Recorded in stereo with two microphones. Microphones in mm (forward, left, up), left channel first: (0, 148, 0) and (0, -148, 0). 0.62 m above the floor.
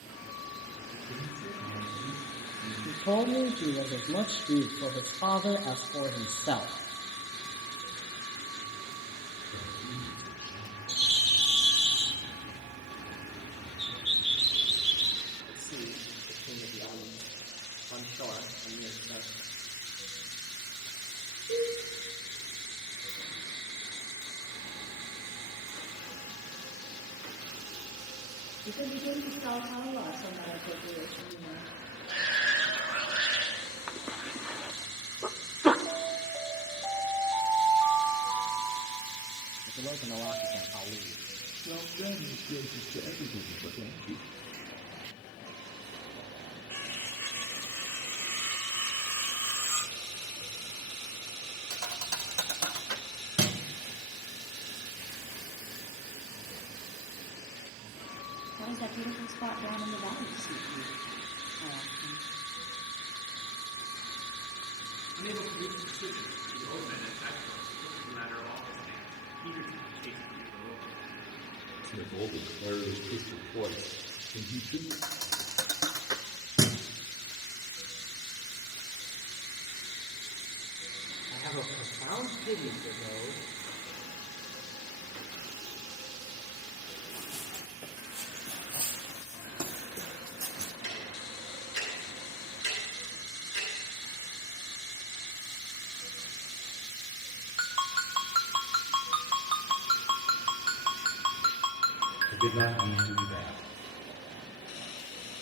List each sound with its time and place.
1.1 s a man speaking: 55° left (ahead or behind), 6.5 m; by 2.8 s 60° left (ahead or behind), 8 m
2.9 s a man speaking: 20° left (ahead or behind), 0.7 m
9.5 s a man speaking: 80° left, 7.5 m
10.9 s a bird: 60° left (ahead or behind), 2.5 m
15.5 s a man speaking: 60° left (ahead or behind), 2.5 m
21.5 s a cowbell: 70° left (ahead or behind), 8 m
23.1 s a ringtone: 50° left (ahead or behind), 3.5 m
28.6 s a woman speaking: 60° left (ahead or behind), 2.5 m
32.1 s a shout: 60° left (ahead or behind), 3 m
33.9 s a cough: 5° right (ahead or behind), 0.6 m
35.9 s an alarm: 10° right (ahead or behind), 3 m
39.7 s a man speaking: centre (ahead or behind), 0.9 m
41.6 s a man speaking: 20° left (ahead or behind), 0.9 m
46.7 s cutlery clinking: 10° left (ahead or behind), 0.8 m
51.7 s a thud: 50° right (ahead or behind), 0.7 m
58.6 s a woman speaking: 25° left (ahead or behind), 1.0 m
65.2 s a man speaking: 85° left, 5 m
71.8 s a man speaking: 35° left (ahead or behind), 1.7 m
74.9 s a thud: 15° right (ahead or behind), 0.6 m
81.3 s a man speaking: 35° left (ahead or behind), 1.7 m
87.1 s running footsteps: centre (ahead or behind), 3 m; by 90.7 s 55° right (ahead or behind), 1.7 m
90.8 s ticking: 90° left, 7.5 m
97.6 s a ringtone: 20° right (ahead or behind), 0.8 m
102.3 s a man speaking: 45° left (ahead or behind), 2.5 m